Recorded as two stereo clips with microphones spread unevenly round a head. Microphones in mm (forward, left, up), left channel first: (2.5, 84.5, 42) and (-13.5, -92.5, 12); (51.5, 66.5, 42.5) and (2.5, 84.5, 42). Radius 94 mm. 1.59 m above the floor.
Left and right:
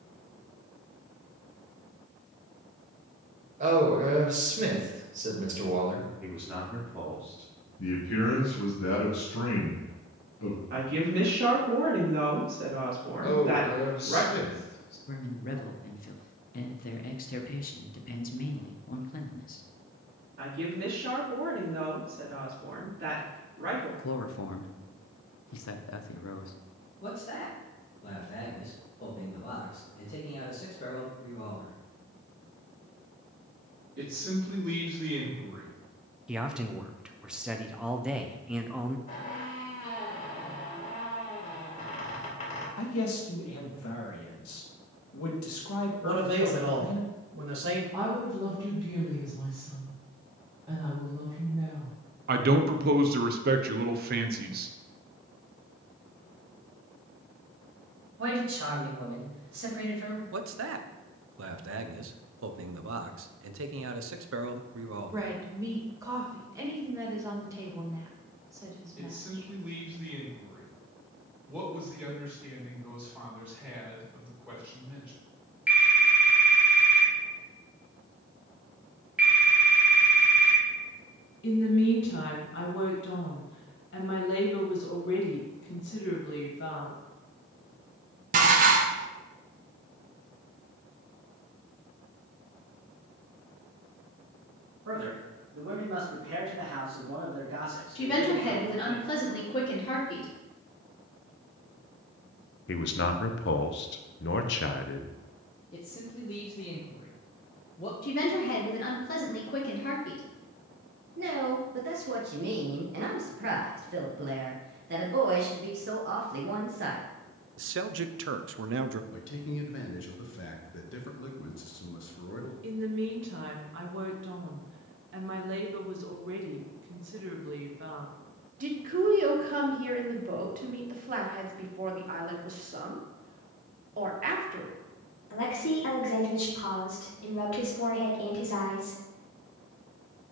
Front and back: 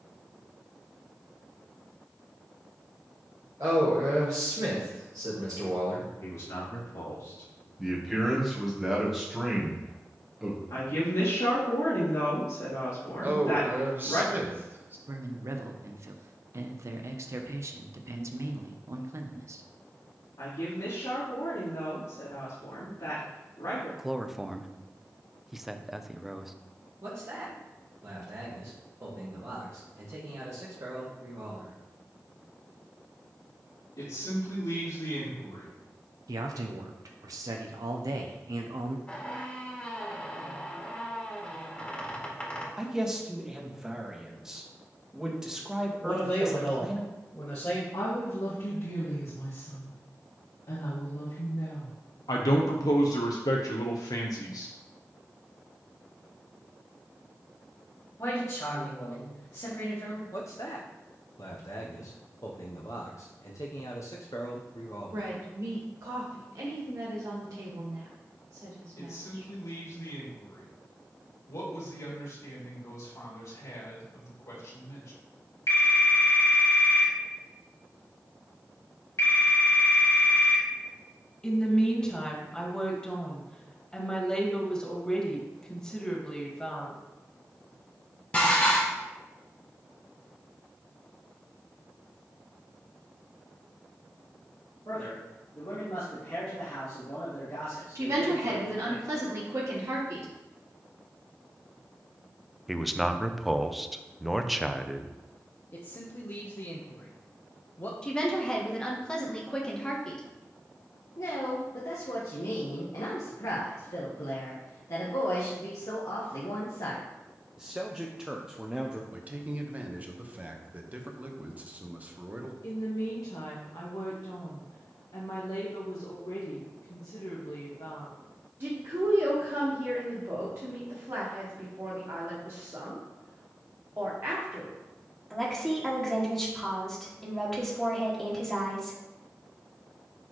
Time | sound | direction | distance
3.6 | a man speaking | 150° right | 1.7 m
6.2 | a man speaking | 15° right | 2.5 m
7.8 | a man speaking | 75° left | 1.4 m
10.7 | a woman speaking | 60° right | 3 m
13.2 | a man speaking | 110° left | 1.4 m
15.1 | a man speaking | 130° left | 0.8 m
20.4 | a woman speaking | 55° right | 3.5 m
24.0 | a man speaking | 75° left | 0.7 m
27.0 | a man speaking | 135° left | 1.8 m
34.0 | a man speaking | 55° right | 3.5 m
36.3 | a man speaking | 175° left | 0.7 m
39.1 | a squeak | 45° left | 1.9 m
42.8 | a man speaking | 80° left | 1.9 m
46.0 | a man speaking | 85° right | 2.5 m
47.9 | a woman speaking | 20° right | 1.7 m
52.3 | a man speaking | 55° right | 0.7 m
58.2 | a man speaking | 80° right | 3 m
60.3 | a man speaking | 80° right | 0.7 m
65.1 | a woman speaking | 170° right | 1.8 m
69.0 | a man speaking | 10° right | 3 m
75.7 | a phone ringing | 5° right | 1.6 m
81.4 | a woman speaking | 55° left | 2 m
88.3 | dishes clattering | 75° right | 0.6 m
94.8 | a man speaking | 75° right | 2.5 m
98.0 | a woman speaking | 150° left | 3.5 m
102.7 | a man speaking | 70° left | 0.7 m
105.7 | a man speaking | 20° left | 1.1 m
108.0 | a woman speaking | 55° left | 1.1 m
111.2 | a woman speaking | 65° right | 1.2 m
117.6 | a man speaking | 115° right | 0.5 m
119.1 | a man speaking | 100° left | 1.2 m
122.6 | a woman speaking | 65° right | 1.4 m
128.6 | a woman speaking | 140° right | 1.5 m
135.3 | a woman speaking | 75° left | 2 m